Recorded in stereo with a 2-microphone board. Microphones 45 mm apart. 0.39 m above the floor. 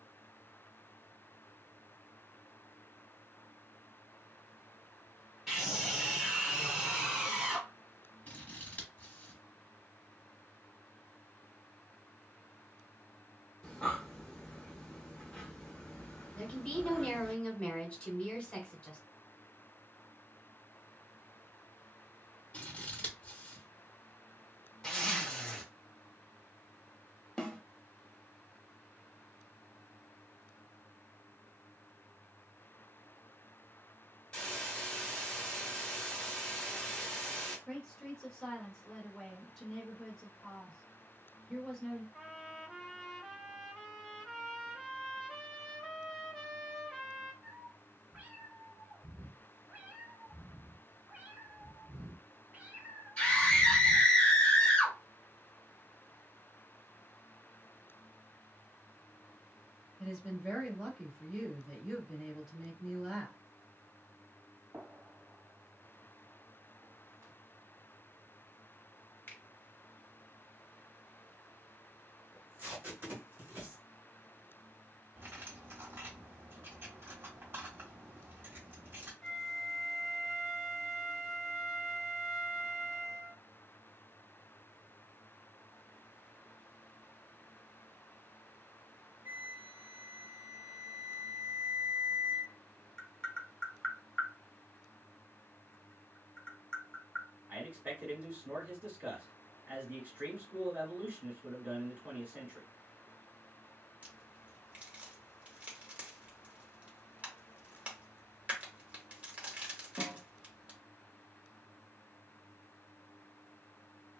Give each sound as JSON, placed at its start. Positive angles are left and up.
{"t": 5.5, "sound": "a scream", "side_deg": -5, "distance_m": 1.2}
{"t": 8.3, "sound": "scissors", "side_deg": 40, "distance_m": 0.9}
{"t": 13.6, "sound": "breathing", "side_deg": 15, "distance_m": 1.1}
{"t": 16.3, "sound": "a woman speaking", "side_deg": 20, "distance_m": 1.3}
{"t": 22.5, "sound": "scissors", "side_deg": 30, "distance_m": 1.0}
{"t": 24.8, "sound": "a zipper", "side_deg": 15, "distance_m": 1.0}
{"t": 27.4, "sound": "a snare drum", "side_deg": 15, "distance_m": 0.6}
{"t": 34.3, "sound": "a hiss", "side_deg": 15, "distance_m": 1.3}
{"t": 37.7, "sound": "a woman speaking", "side_deg": 10, "distance_m": 0.8}
{"t": 42.1, "sound": "a trumpet", "side_deg": 5, "distance_m": 0.8}
{"t": 47.4, "sound": "a cat meowing", "side_deg": -30, "distance_m": 1.0}
{"t": 53.2, "sound": "a scream", "side_deg": 20, "distance_m": 1.2}
{"t": 60.0, "sound": "a woman speaking", "side_deg": -15, "distance_m": 1.3}
{"t": 64.7, "sound": "a gunshot", "side_deg": -75, "distance_m": 1.1}
{"t": 69.3, "sound": "a finger snap", "side_deg": 45, "distance_m": 0.9}
{"t": 72.3, "sound": "tape being pulled", "side_deg": -45, "distance_m": 1.5}
{"t": 75.2, "sound": "cutlery clinking", "side_deg": -55, "distance_m": 1.0}
{"t": 79.2, "sound": "a flute", "side_deg": 0, "distance_m": 0.7}
{"t": 89.2, "sound": "a flute", "side_deg": -30, "distance_m": 0.6}
{"t": 93.0, "sound": "tapping", "side_deg": 20, "distance_m": 0.7}
{"t": 97.5, "sound": "a man speaking", "side_deg": -45, "distance_m": 1.5}
{"t": 104.0, "sound": "a crack", "side_deg": -35, "distance_m": 0.9}
{"t": 110.0, "sound": "a snare drum", "side_deg": 0, "distance_m": 1.3}